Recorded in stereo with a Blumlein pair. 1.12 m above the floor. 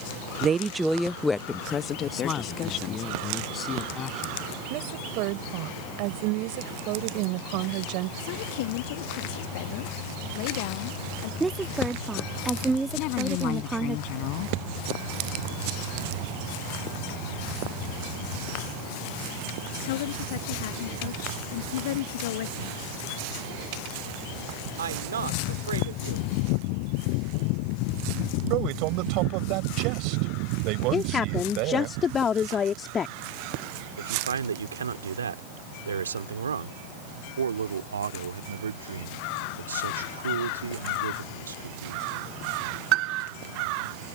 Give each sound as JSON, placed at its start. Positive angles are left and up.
{"t": 0.4, "sound": "a woman speaking", "azimuth_deg": -25}
{"t": 2.0, "sound": "a man speaking", "azimuth_deg": 25}
{"t": 4.7, "sound": "a woman speaking", "azimuth_deg": -45}
{"t": 8.2, "sound": "a woman speaking", "azimuth_deg": 50}
{"t": 11.4, "sound": "a woman speaking", "azimuth_deg": -10}
{"t": 13.0, "sound": "a woman speaking", "azimuth_deg": 40}
{"t": 19.8, "sound": "a woman speaking", "azimuth_deg": 55}
{"t": 24.8, "sound": "a woman speaking", "azimuth_deg": -65}
{"t": 28.5, "sound": "a man speaking", "azimuth_deg": -40}
{"t": 30.9, "sound": "a woman speaking", "azimuth_deg": 20}
{"t": 34.0, "sound": "a man speaking", "azimuth_deg": -70}
{"t": 37.4, "sound": "a man speaking", "azimuth_deg": -70}
{"t": 42.9, "sound": "a piano", "azimuth_deg": -40}